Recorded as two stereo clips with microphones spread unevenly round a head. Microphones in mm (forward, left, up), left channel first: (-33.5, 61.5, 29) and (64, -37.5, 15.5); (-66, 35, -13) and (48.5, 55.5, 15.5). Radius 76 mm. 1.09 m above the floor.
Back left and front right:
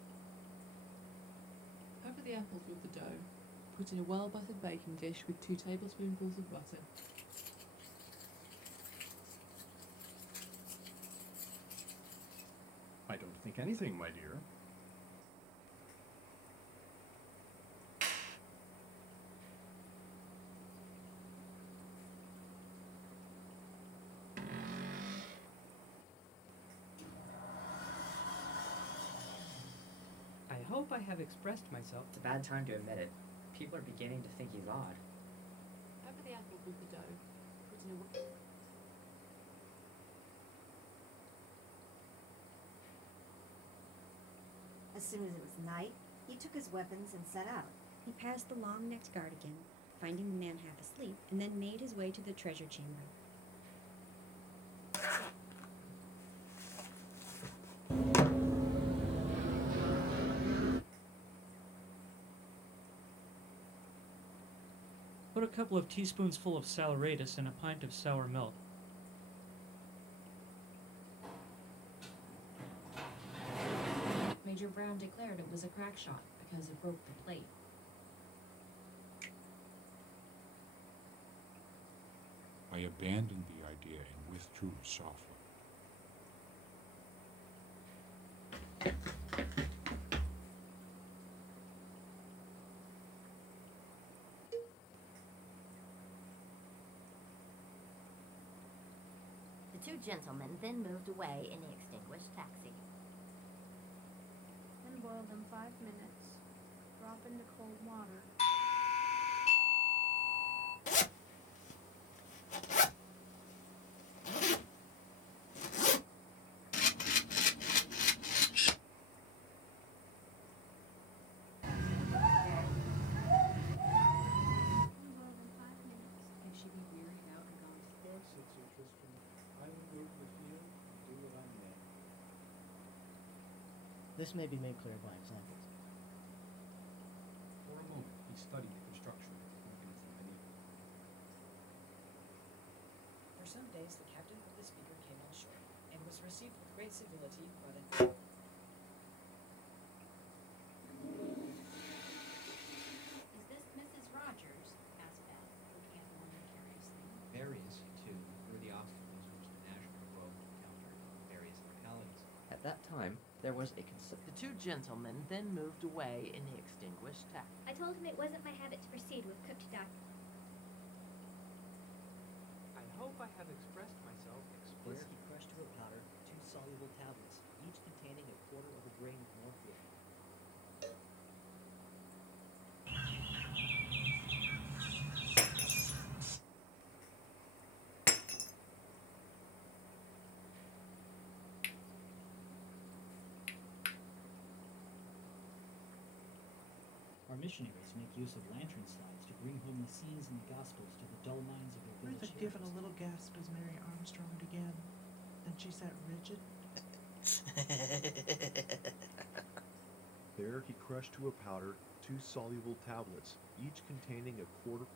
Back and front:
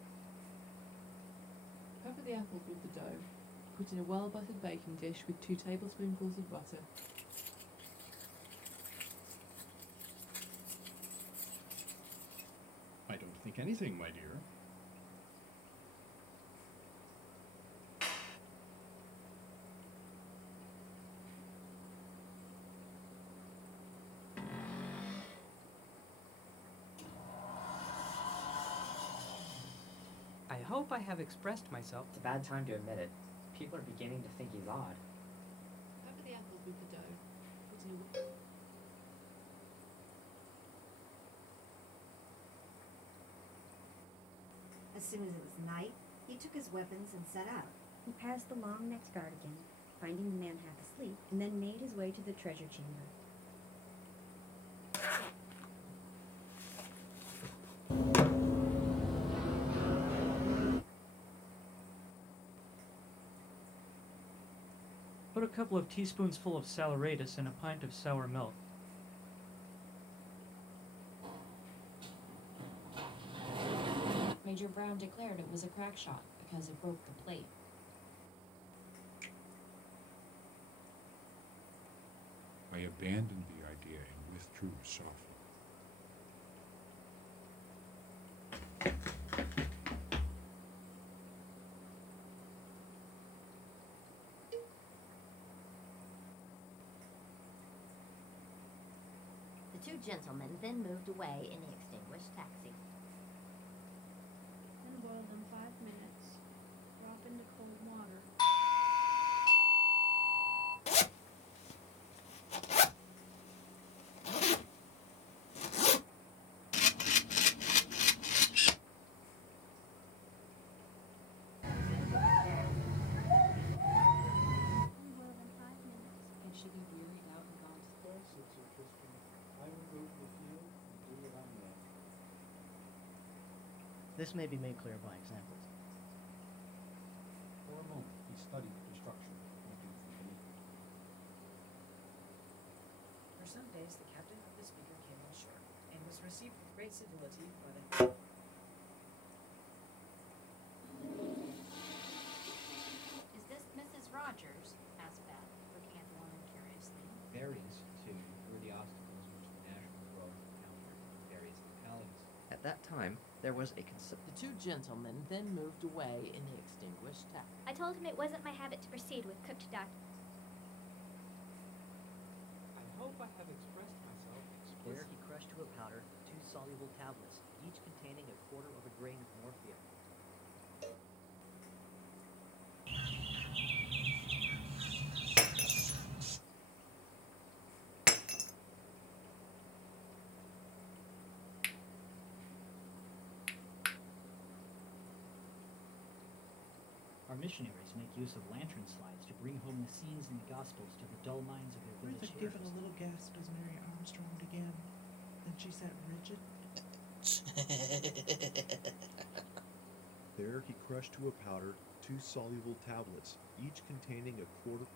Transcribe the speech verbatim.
Cover the apples with the dough. Put in a well-buttered baking dish with two tablespoonfuls of butter. I don't think anything, my dear. I hope I have expressed myself. It's a bad time to admit it. People are beginning to think he's odd. Cover the apples with the dough. Put in a... As soon as it was night, he took his weapons and set out. He passed the long-necked guard again, finding the man half asleep, and then made his way to the treasure chamber. Put a couple of teaspoons full of saleratus in a pint of sour milk. Major Brown declared it was a crack shot because it broke the plate. I abandoned the idea and withdrew softly. The two gentlemen then moved away in the extinguished taxi. Then boil them five minutes. Drop into cold water. This may be made clear by example. For a moment, he studied the construction of the company. For some days, the captain of the Speaker came on shore, and was received with great civility by the... Is this Missus Rogers? asked Beth, looking at the woman curiously. Varies, too, were the obstacles which the national growth encountered in various localities. At that time, there was a cons- The two gentlemen then moved away in the extinguished taxi. I told him it wasn't my habit to proceed with cooked documents. I hope I have expressed myself. There he crushed to a powder two soluble tablets, each containing a quarter of a grain of morphia. Our missionaries make use of lantern slides to bring home the scenes in the Gospels to the dull minds of their village hearers. Martha gave a little gasp as Mary Armstrong began. Then she sat rigid. There he crushed to a powder two soluble tablets, each containing a quarter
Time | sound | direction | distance
2.0 | a woman speaking | 70° right | 1.8 m
7.0 | keys jangling | 110° left | 1.5 m
13.1 | a man speaking | 25° left | 0.8 m
18.0 | a clap | 85° right | 1.1 m
24.4 | a cupboard door | 85° right | 0.6 m
27.0 | a sliding door | 160° left | 1.9 m
30.5 | a man speaking | 115° left | 0.8 m
32.1 | a man speaking | 75° right | 1.4 m
36.0 | a woman speaking | 30° left | 1.3 m
38.1 | a cowbell | 105° left | 1.6 m
44.9 | a woman speaking | 10° left | 1.4 m
48.1 | a woman speaking | 75° right | 0.7 m
54.9 | a zipper | 160° right | 0.7 m
57.9 | running footsteps | 170° right | 1.1 m
65.3 | a man speaking | 90° right | 0.6 m
71.2 | a sliding door | 45° left | 0.6 m
74.4 | a woman speaking | 155° left | 2 m
79.2 | a finger snap | 25° right | 2.5 m
82.7 | a man speaking | straight ahead | 0.5 m
88.5 | running footsteps | 110° left | 1.7 m
94.5 | a cowbell | 20° left | 0.5 m
99.7 | a woman speaking | 110° right | 0.8 m
104.8 | a woman speaking | 30° left | 1.2 m
108.4 | a doorbell | 170° left | 1.1 m
110.9 | a zipper | 175° left | 1.0 m
116.7 | a camera shutter | 175° left | 0.9 m
121.6 | a scream | 20° right | 2.5 m
125.0 | a woman speaking | 20° right | 2.5 m
126.4 | a woman speaking | 150° left | 1.6 m
128.0 | a man speaking | 75° right | 1.8 m
134.2 | a man speaking | 145° left | 0.5 m
137.7 | a man speaking | 50° right | 1.6 m
143.4 | a man speaking | straight ahead | 1.6 m
147.9 | a thud | 80° left | 1.6 m
150.8 | a toilet flushing | 140° left | 1.2 m
153.3 | a woman speaking | 105° left | 2.5 m
157.3 | a man speaking | 35° right | 1.6 m
162.5 | a man speaking | 170° right | 0.7 m
164.3 | a woman speaking | 140° right | 0.5 m
167.7 | a woman speaking | 105° left | 1.1 m
172.8 | a man speaking | 50° left | 1.2 m
174.8 | a man speaking | 90° left | 1.1 m
180.8 | a cowbell | 45° right | 0.7 m
182.9 | a bird | 30° left | 0.8 m
185.4 | breaking glass | 70° left | 1.3 m
191.6 | cutlery clinking | 95° left | 0.6 m
197.3 | a man speaking | 95° left | 1.2 m
202.0 | a woman speaking | 135° right | 0.9 m
206.8 | laughter | 55° left | 0.8 m
210.4 | a man speaking | 140° right | 0.5 m